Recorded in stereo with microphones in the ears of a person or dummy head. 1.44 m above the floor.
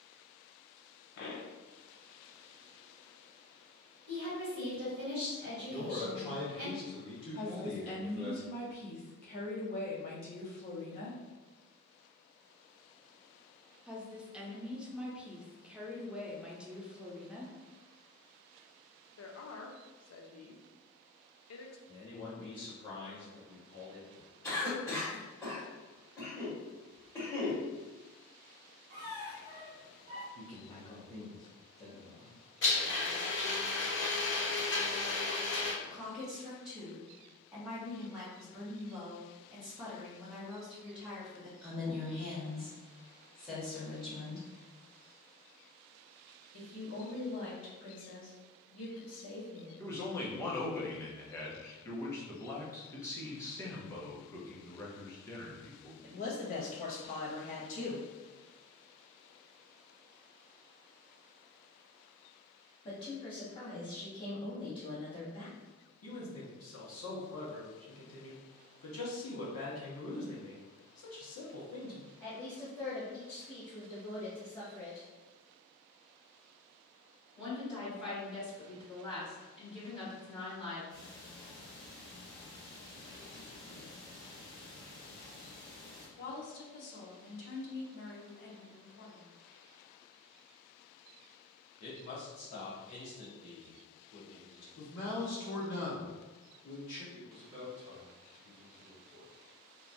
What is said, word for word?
He had received a finished education. Nora tried hastily to Has this envious my peace carried away my dear Florina? Has this enemy to my peace carried away my dear Florina? There are, said he. Can anyone be surprised that we called it? You can pack our things. The clock had struck two, and my reading lamp was burning low and sputtering when I rose to retire for the "Come in your hands," said Sir Richmond. If you only liked, Princess, you could save me. There was only one opening in the head through which the blacks could see Sambo cooking the wrecker's dinner before. It was the best horsepaw I ever had, too. But to her surprise, she came only to another bat. Humans think themselves so clever, she continued. But just see what bad kangaroos they made. Such a simple thing to do. At least a third of each speech was devoted to suffrage. One had died fighting desperately to the last, and giving up its nine lives. Wallace took the sword and turned to meet Murray with Edward in the corner. It must stop instantly. With malice toward none, with chickens about time.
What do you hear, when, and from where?
1.2 s a pop: 55° left (ahead or behind), 0.6 m
4.1 s a woman speaking: 65° right (ahead or behind), 1.1 m
5.7 s a man speaking: 70° left (ahead or behind), 1.9 m
7.3 s a woman speaking: 40° left (ahead or behind), 0.7 m
13.9 s a woman speaking: 5° right (ahead or behind), 0.6 m
19.2 s a woman speaking: 75° left (ahead or behind), 0.5 m
21.9 s a man speaking: 20° left (ahead or behind), 1.3 m
24.4 s a cough: 15° left (ahead or behind), 1.6 m
28.9 s a squeak: 40° right (ahead or behind), 1.0 m
30.4 s a man speaking: 30° left (ahead or behind), 0.6 m
32.6 s a blender: 60° left (ahead or behind), 0.9 m
35.8 s a woman speaking: 5° right (ahead or behind), 0.8 m
41.6 s a woman speaking: centre (ahead or behind), 1.2 m
46.5 s a woman speaking: 70° left (ahead or behind), 1.3 m
49.8 s a man speaking: 15° left (ahead or behind), 0.6 m
56.0 s a man speaking: 45° left (ahead or behind), 0.6 m
62.9 s a woman speaking: 25° left (ahead or behind), 1.1 m
66.0 s a man speaking: 80° left, 1.1 m
72.2 s a woman speaking: 15° left (ahead or behind), 0.6 m
77.4 s a woman speaking: 30° left (ahead or behind), 1.8 m
80.9 s ticking: 70° left (ahead or behind), 1.3 m
86.2 s a woman speaking: 55° left (ahead or behind), 0.7 m
91.8 s a man speaking: 40° left (ahead or behind), 0.9 m
94.8 s a man speaking: 55° left (ahead or behind), 1.0 m
97.1 s a man speaking: 20° right (ahead or behind), 0.9 m